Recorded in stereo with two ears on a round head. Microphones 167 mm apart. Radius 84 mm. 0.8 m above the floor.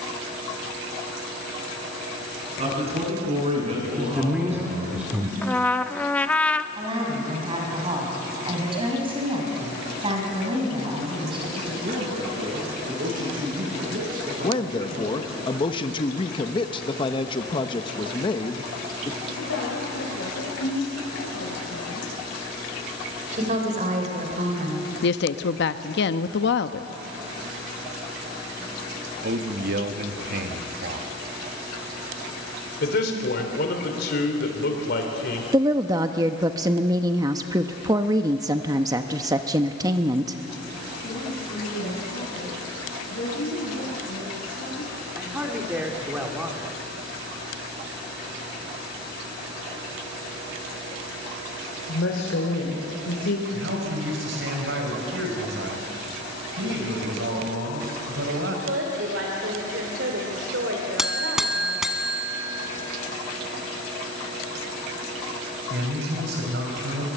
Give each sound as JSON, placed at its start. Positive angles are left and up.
{"t": 2.6, "sound": "a man speaking", "side_deg": -35, "distance_m": 7.5}
{"t": 4.0, "sound": "a man speaking", "side_deg": -5, "distance_m": 1.7}
{"t": 5.4, "sound": "a trumpet", "side_deg": 5, "distance_m": 0.5}
{"t": 6.8, "sound": "a woman speaking", "side_deg": -30, "distance_m": 5.5}
{"t": 11.8, "sound": "a man speaking", "side_deg": -45, "distance_m": 9.5}
{"t": 14.4, "sound": "a man speaking", "side_deg": 25, "distance_m": 0.9}
{"t": 19.3, "sound": "a woman speaking", "side_deg": 80, "distance_m": 3.5}
{"t": 23.3, "sound": "a woman speaking", "side_deg": -40, "distance_m": 4.0}
{"t": 25.0, "sound": "a woman speaking", "side_deg": 60, "distance_m": 0.8}
{"t": 29.2, "sound": "a man speaking", "side_deg": -55, "distance_m": 1.5}
{"t": 32.8, "sound": "a man speaking", "side_deg": 55, "distance_m": 3.5}
{"t": 35.5, "sound": "a woman speaking", "side_deg": -20, "distance_m": 0.8}
{"t": 41.0, "sound": "a woman speaking", "side_deg": 45, "distance_m": 7.5}
{"t": 45.1, "sound": "a man speaking", "side_deg": -10, "distance_m": 2.5}
{"t": 51.9, "sound": "a woman speaking", "side_deg": 75, "distance_m": 3.0}
{"t": 53.5, "sound": "a man speaking", "side_deg": -70, "distance_m": 5.0}
{"t": 58.7, "sound": "a woman speaking", "side_deg": -70, "distance_m": 2.5}
{"t": 61.0, "sound": "a buzzer", "side_deg": 0, "distance_m": 1.4}
{"t": 65.7, "sound": "a man speaking", "side_deg": -60, "distance_m": 5.5}